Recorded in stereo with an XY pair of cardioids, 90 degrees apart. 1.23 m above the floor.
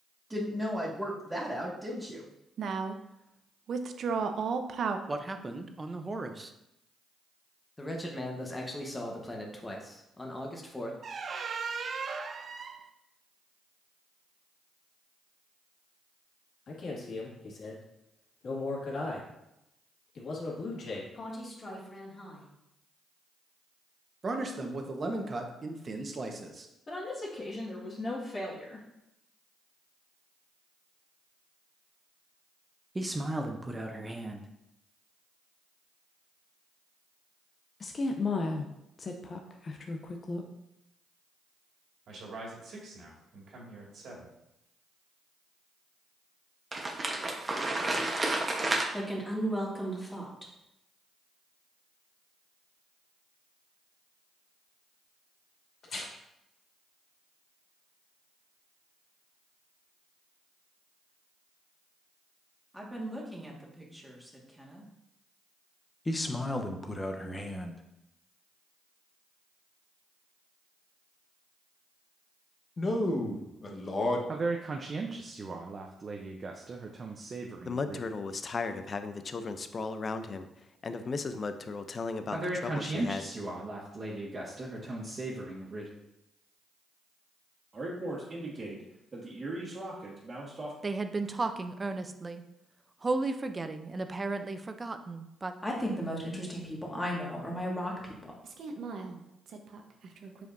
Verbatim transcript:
Didn't know I'd worked that out, did you? Now, withdraw all power. What happened on the Horus? The wretched man thus actually saw the planet twice, on August fourth. I can't see him, he said. No more could I. It wasn't a blue jay. Party strife ran high. Garnish them with a lemon cut in thin slices. But on this occasion there was no failure. He smiled and put out her hand. A scant mile, said Puck after a quick look. I shall rise at six now and come here at seven. Like an unwelcome thought. I've been looking at the picture, said Kenneth. He smiled and put out her hand. No, a lord. How very conscientious you are, laughed Lady Augusta, her tone savory. The Mud Turtle was tired of having the children sprawl around him, and of Missus Mud Turtle telling about the trouble she had. How very conscientious you are, laughed Lady Augusta, her tone savoring of rid. Our reports indicate that the Erie's rocket bounced off. They had been talking earnestly, wholly forgetting and apparently forgotten, but I think the most interesting people I know are my rock people. Scant mile, said Puck after a quick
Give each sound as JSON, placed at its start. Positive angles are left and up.
{"t": 0.3, "sound": "a woman speaking", "azimuth_deg": -10, "distance_m": 2.5}
{"t": 2.6, "sound": "a woman speaking", "azimuth_deg": -60, "distance_m": 0.7}
{"t": 5.1, "sound": "a man speaking", "azimuth_deg": -25, "distance_m": 0.7}
{"t": 7.8, "sound": "a man speaking", "azimuth_deg": 20, "distance_m": 1.1}
{"t": 11.0, "sound": "a squeak", "azimuth_deg": -50, "distance_m": 0.5}
{"t": 16.7, "sound": "a man speaking", "azimuth_deg": 60, "distance_m": 2.0}
{"t": 21.1, "sound": "a woman speaking", "azimuth_deg": 40, "distance_m": 2.0}
{"t": 24.2, "sound": "a man speaking", "azimuth_deg": -35, "distance_m": 1.1}
{"t": 26.9, "sound": "a woman speaking", "azimuth_deg": 40, "distance_m": 1.9}
{"t": 33.0, "sound": "a man speaking", "azimuth_deg": -15, "distance_m": 0.7}
{"t": 37.8, "sound": "a woman speaking", "azimuth_deg": 40, "distance_m": 0.6}
{"t": 42.1, "sound": "a man speaking", "azimuth_deg": -65, "distance_m": 2.0}
{"t": 46.7, "sound": "a rattle", "azimuth_deg": -25, "distance_m": 1.1}
{"t": 48.9, "sound": "a woman speaking", "azimuth_deg": 5, "distance_m": 2.5}
{"t": 55.8, "sound": "tearing paper", "azimuth_deg": 65, "distance_m": 2.5}
{"t": 62.7, "sound": "a woman speaking", "azimuth_deg": 0, "distance_m": 1.8}
{"t": 66.0, "sound": "a man speaking", "azimuth_deg": 20, "distance_m": 0.9}
{"t": 72.8, "sound": "a man speaking", "azimuth_deg": 40, "distance_m": 1.2}
{"t": 74.3, "sound": "a man speaking", "azimuth_deg": -35, "distance_m": 0.7}
{"t": 77.7, "sound": "a man speaking", "azimuth_deg": 45, "distance_m": 0.6}
{"t": 82.3, "sound": "a man speaking", "azimuth_deg": -35, "distance_m": 1.5}
{"t": 87.7, "sound": "a man speaking", "azimuth_deg": -35, "distance_m": 1.7}
{"t": 90.8, "sound": "a woman speaking", "azimuth_deg": -25, "distance_m": 0.6}
{"t": 95.6, "sound": "a woman speaking", "azimuth_deg": 15, "distance_m": 1.8}
{"t": 98.4, "sound": "a woman speaking", "azimuth_deg": -65, "distance_m": 1.0}